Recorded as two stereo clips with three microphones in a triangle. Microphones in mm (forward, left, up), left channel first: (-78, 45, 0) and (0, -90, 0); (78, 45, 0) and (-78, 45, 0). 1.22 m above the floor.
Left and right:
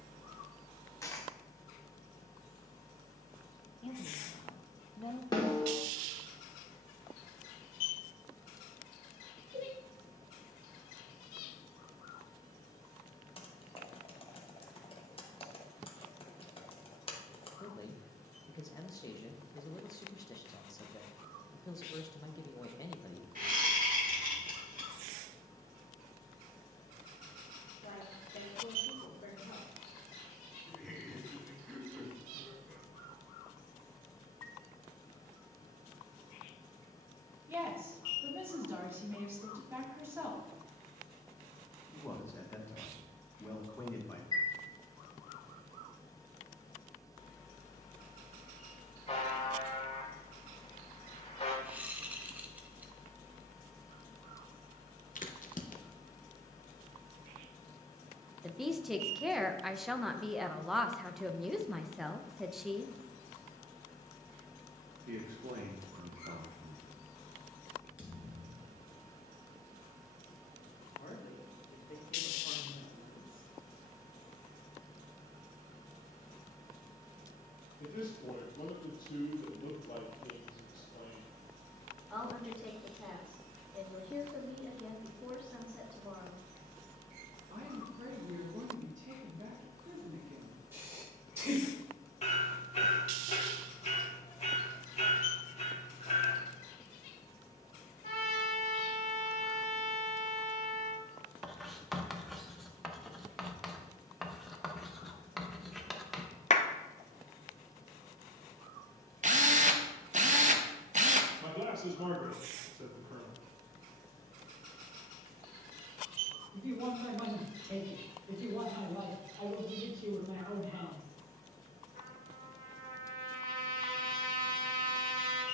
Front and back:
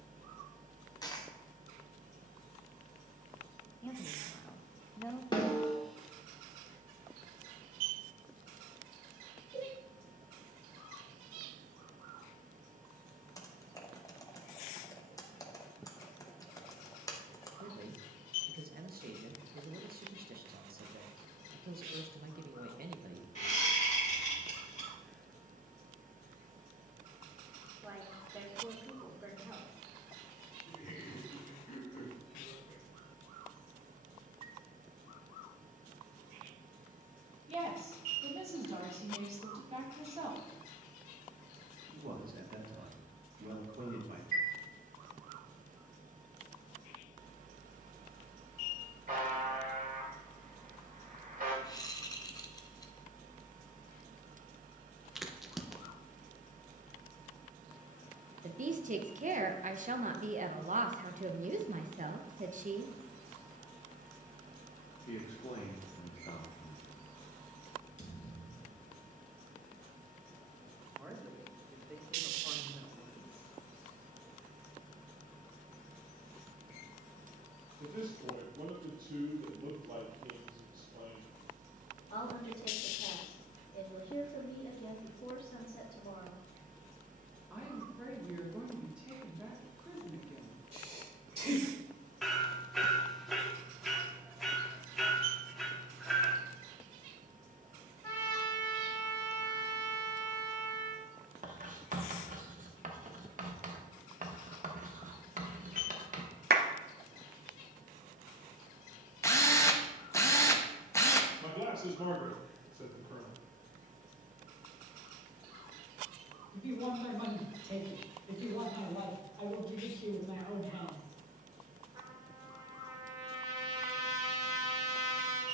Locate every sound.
1.0 s a dropped coin: 55° left, 0.7 m
3.8 s a woman speaking: 75° left, 0.7 m
5.3 s a snare drum: 60° left, 1.6 m
9.5 s a cowbell: 90° right, 4 m
13.4 s typing on a keyboard: 70° left, 0.8 m
17.6 s a man speaking: 170° right, 0.9 m
23.4 s a whoosh: 40° right, 1.8 m
27.8 s a woman speaking: 105° left, 2.0 m
30.6 s laughter: 35° left, 1.8 m
34.4 s a chime: 175° right, 0.8 m
37.5 s a woman speaking: 135° right, 1.8 m
41.9 s a man speaking: 165° right, 1.4 m
44.3 s a chime: 175° right, 2.5 m
49.1 s a buzzer: 165° left, 2.5 m
51.6 s a whoosh: straight ahead, 0.6 m
55.1 s a crack: 90° left, 0.6 m
58.4 s a woman speaking: 150° right, 0.7 m
65.1 s a man speaking: 40° right, 0.8 m
68.0 s a thud: 20° left, 1.9 m
71.0 s a woman speaking: 100° left, 1.5 m
77.8 s a man speaking: 150° left, 1.9 m
82.1 s a woman speaking: 20° left, 1.7 m
87.5 s a woman speaking: 95° right, 1.5 m
90.7 s breathing: 135° right, 3.5 m
92.2 s hammering: 90° left, 1.0 m
98.0 s a trumpet: 65° right, 2.5 m
101.4 s writing: 150° right, 0.8 m
106.5 s a clap: 165° left, 0.6 m
109.2 s a drill: 65° right, 0.6 m
111.4 s a man speaking: 120° right, 2.5 m
116.5 s a man speaking: 125° right, 3.5 m
122.0 s a trumpet: 115° left, 1.2 m